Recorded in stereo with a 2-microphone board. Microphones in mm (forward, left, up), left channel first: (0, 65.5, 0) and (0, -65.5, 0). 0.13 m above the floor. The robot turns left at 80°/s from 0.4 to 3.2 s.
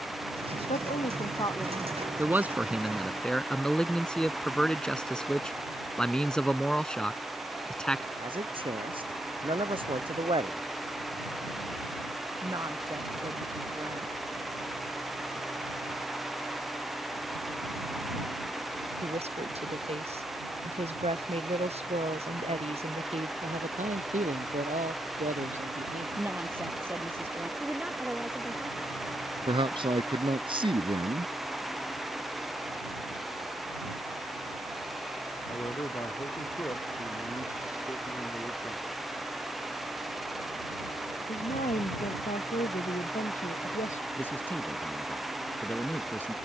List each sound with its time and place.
0.7 s a woman speaking: 95° left; by 2.0 s 10° right
2.2 s a man speaking: 15° right (ahead or behind); by 8.1 s 5° left (ahead or behind)
8.2 s a man speaking: 40° right (ahead or behind)
12.4 s a woman speaking: 30° right (ahead or behind)
19.0 s a woman speaking: 50° right (ahead or behind)
23.4 s a man speaking: 70° right (ahead or behind)
26.2 s a woman speaking: 15° right (ahead or behind)
27.6 s a woman speaking: 5° right (ahead or behind)
29.5 s a man speaking: 40° right (ahead or behind)
35.5 s a man speaking: 25° left (ahead or behind)
41.3 s a woman speaking: 70° left (ahead or behind)
44.2 s a man speaking: 15° left (ahead or behind)